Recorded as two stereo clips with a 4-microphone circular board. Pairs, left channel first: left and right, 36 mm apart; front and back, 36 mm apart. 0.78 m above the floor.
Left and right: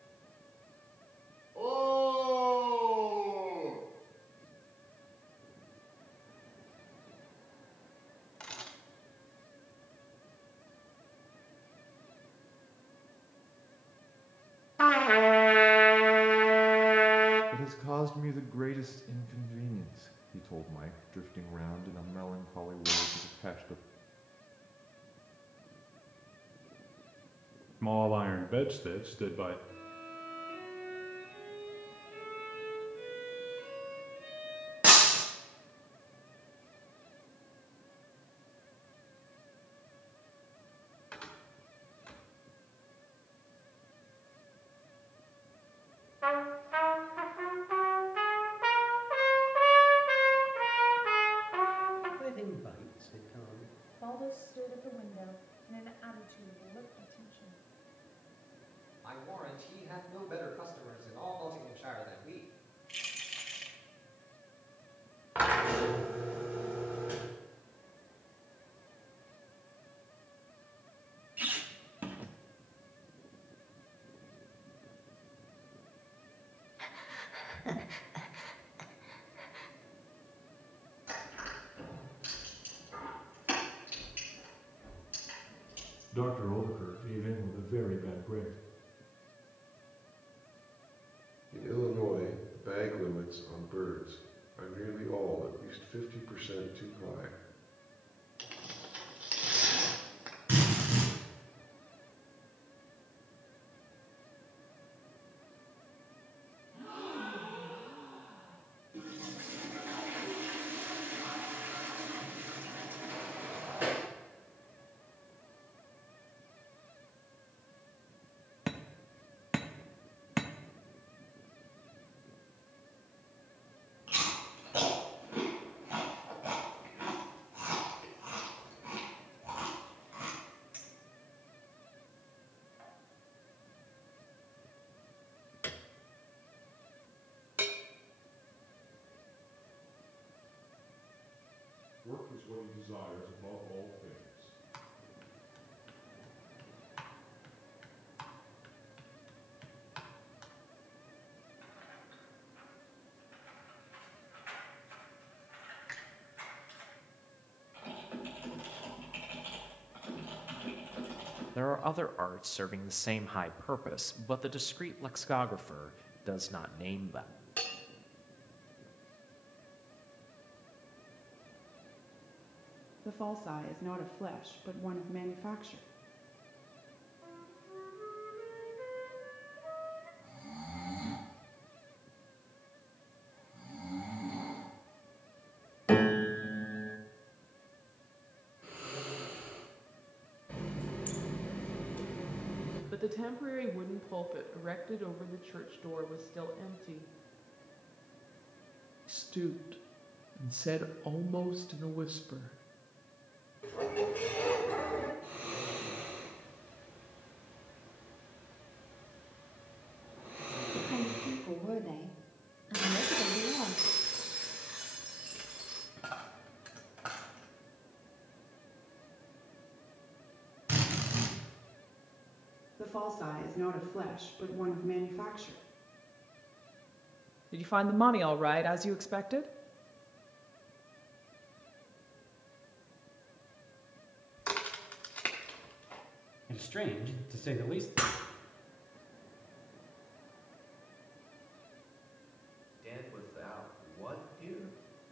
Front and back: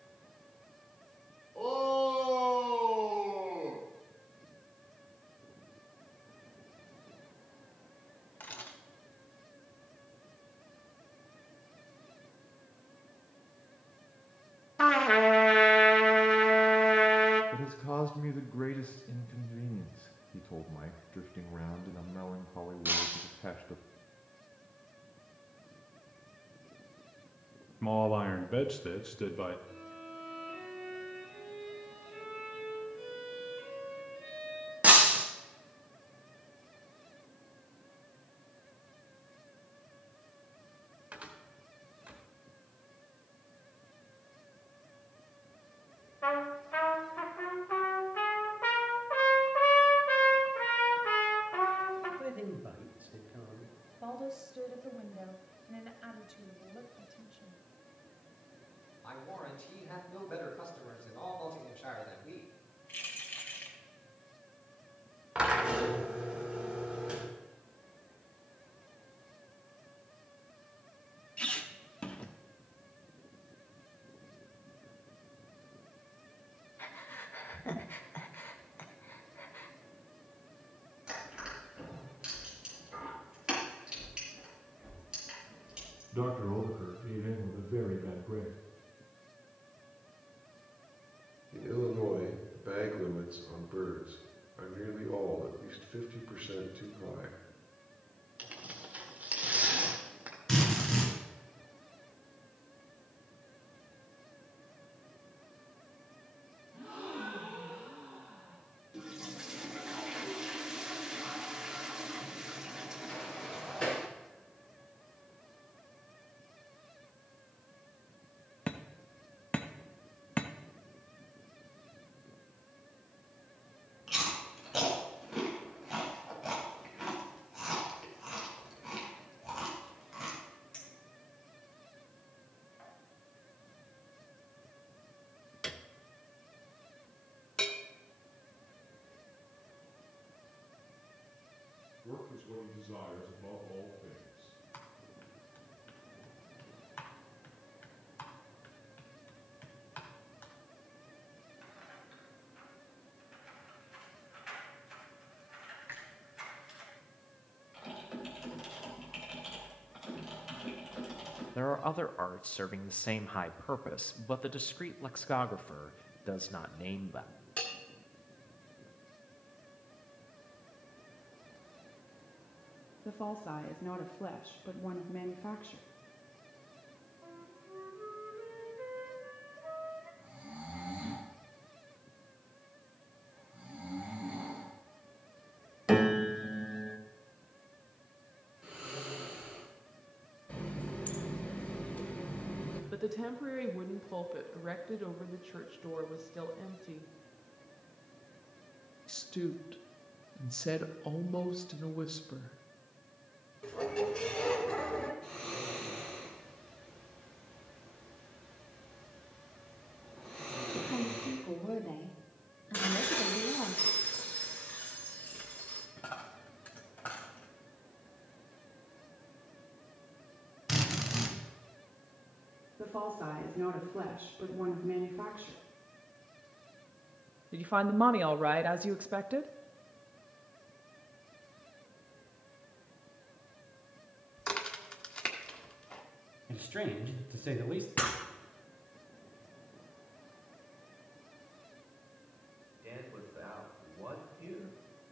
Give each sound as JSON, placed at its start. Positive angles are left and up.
{"t": 1.6, "sound": "a shout", "azimuth_deg": -80, "distance_m": 3.5}
{"t": 8.4, "sound": "a camera shutter", "azimuth_deg": 25, "distance_m": 1.5}
{"t": 14.8, "sound": "a trumpet", "azimuth_deg": 60, "distance_m": 1.2}
{"t": 17.5, "sound": "a man speaking", "azimuth_deg": 0, "distance_m": 0.8}
{"t": 22.9, "sound": "breaking glass", "azimuth_deg": 175, "distance_m": 2.5}
{"t": 27.8, "sound": "a man speaking", "azimuth_deg": -70, "distance_m": 0.8}
{"t": 29.7, "sound": "a violin", "azimuth_deg": -100, "distance_m": 6.0}
{"t": 34.8, "sound": "breaking glass", "azimuth_deg": -135, "distance_m": 2.5}
{"t": 41.1, "sound": "a cupboard door", "azimuth_deg": 145, "distance_m": 1.6}
{"t": 46.2, "sound": "a trumpet", "azimuth_deg": -20, "distance_m": 2.5}
{"t": 52.2, "sound": "a man speaking", "azimuth_deg": 145, "distance_m": 1.5}
{"t": 54.0, "sound": "a woman speaking", "azimuth_deg": 105, "distance_m": 1.3}
{"t": 59.0, "sound": "a man speaking", "azimuth_deg": -50, "distance_m": 4.0}
{"t": 62.9, "sound": "keys jangling", "azimuth_deg": 5, "distance_m": 2.0}
{"t": 65.3, "sound": "a drill", "azimuth_deg": -120, "distance_m": 3.0}
{"t": 71.4, "sound": "a squeak", "azimuth_deg": -55, "distance_m": 1.0}
{"t": 76.8, "sound": "breathing", "azimuth_deg": 5, "distance_m": 1.1}
{"t": 81.1, "sound": "crushing", "azimuth_deg": -110, "distance_m": 6.0}
{"t": 86.1, "sound": "a man speaking", "azimuth_deg": 170, "distance_m": 3.0}
{"t": 91.5, "sound": "a man speaking", "azimuth_deg": -130, "distance_m": 2.5}
{"t": 98.4, "sound": "tearing paper", "azimuth_deg": -140, "distance_m": 1.8}
{"t": 100.5, "sound": "a drill", "azimuth_deg": -80, "distance_m": 4.0}
{"t": 106.7, "sound": "a gasp", "azimuth_deg": -120, "distance_m": 4.5}
{"t": 108.9, "sound": "a toilet flushing", "azimuth_deg": -105, "distance_m": 1.2}
{"t": 113.1, "sound": "a sliding door", "azimuth_deg": -65, "distance_m": 4.5}
{"t": 118.7, "sound": "hammering", "azimuth_deg": -10, "distance_m": 0.9}
{"t": 124.1, "sound": "chewing", "azimuth_deg": -95, "distance_m": 3.0}
{"t": 130.7, "sound": "a clink", "azimuth_deg": -60, "distance_m": 4.5}
{"t": 135.6, "sound": "a piano", "azimuth_deg": 80, "distance_m": 0.7}
{"t": 137.6, "sound": "a bell", "azimuth_deg": -70, "distance_m": 1.1}
{"t": 142.0, "sound": "a man speaking", "azimuth_deg": -90, "distance_m": 6.5}
{"t": 144.7, "sound": "typing on a keyboard", "azimuth_deg": -25, "distance_m": 1.6}
{"t": 151.6, "sound": "keys jangling", "azimuth_deg": -100, "distance_m": 3.5}
{"t": 155.9, "sound": "a finger snap", "azimuth_deg": -175, "distance_m": 3.0}
{"t": 157.7, "sound": "typing on a keyboard", "azimuth_deg": -100, "distance_m": 3.5}
{"t": 161.6, "sound": "a man speaking", "azimuth_deg": -5, "distance_m": 0.5}
{"t": 167.6, "sound": "a bell", "azimuth_deg": 45, "distance_m": 1.8}
{"t": 173.1, "sound": "a woman speaking", "azimuth_deg": -15, "distance_m": 0.8}
{"t": 177.2, "sound": "a flute", "azimuth_deg": -145, "distance_m": 1.5}
{"t": 180.2, "sound": "snoring", "azimuth_deg": -120, "distance_m": 4.0}
{"t": 185.9, "sound": "a piano", "azimuth_deg": 110, "distance_m": 1.5}
{"t": 188.6, "sound": "snoring", "azimuth_deg": -105, "distance_m": 6.0}
{"t": 190.5, "sound": "a running tap", "azimuth_deg": 45, "distance_m": 2.0}
{"t": 192.9, "sound": "a woman speaking", "azimuth_deg": -110, "distance_m": 1.0}
{"t": 199.1, "sound": "a woman speaking", "azimuth_deg": -65, "distance_m": 0.7}
{"t": 203.6, "sound": "a squeak", "azimuth_deg": 55, "distance_m": 1.7}
{"t": 205.2, "sound": "snoring", "azimuth_deg": -70, "distance_m": 7.0}
{"t": 210.7, "sound": "a woman speaking", "azimuth_deg": 20, "distance_m": 1.9}
{"t": 212.7, "sound": "dishes clattering", "azimuth_deg": -30, "distance_m": 1.9}
{"t": 216.0, "sound": "a dropped coin", "azimuth_deg": -40, "distance_m": 2.0}
{"t": 220.7, "sound": "a drill", "azimuth_deg": -95, "distance_m": 1.8}
{"t": 222.8, "sound": "a woman speaking", "azimuth_deg": 170, "distance_m": 1.9}
{"t": 227.5, "sound": "a woman speaking", "azimuth_deg": -165, "distance_m": 0.5}
{"t": 234.4, "sound": "a crack", "azimuth_deg": 55, "distance_m": 1.5}
{"t": 236.5, "sound": "a man speaking", "azimuth_deg": 145, "distance_m": 1.6}
{"t": 238.0, "sound": "breaking glass", "azimuth_deg": -40, "distance_m": 4.5}
{"t": 242.8, "sound": "a man speaking", "azimuth_deg": -175, "distance_m": 3.5}